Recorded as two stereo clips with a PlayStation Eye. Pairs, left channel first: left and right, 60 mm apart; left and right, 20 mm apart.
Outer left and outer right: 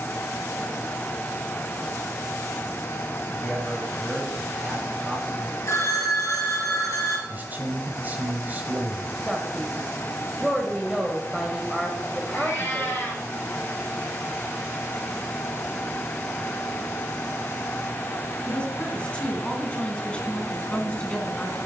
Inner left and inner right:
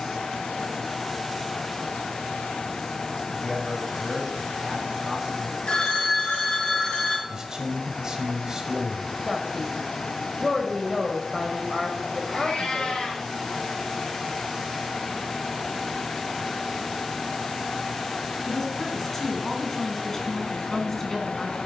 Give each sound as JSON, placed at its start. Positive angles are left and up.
{"t": 3.3, "sound": "a man speaking", "side_deg": -10, "distance_m": 1.2}
{"t": 5.7, "sound": "a phone ringing", "side_deg": 55, "distance_m": 2.5}
{"t": 7.3, "sound": "a man speaking", "side_deg": -30, "distance_m": 1.1}
{"t": 9.3, "sound": "a man speaking", "side_deg": 0, "distance_m": 1.0}
{"t": 12.3, "sound": "a cat meowing", "side_deg": 45, "distance_m": 3.0}
{"t": 18.4, "sound": "a woman speaking", "side_deg": 20, "distance_m": 2.5}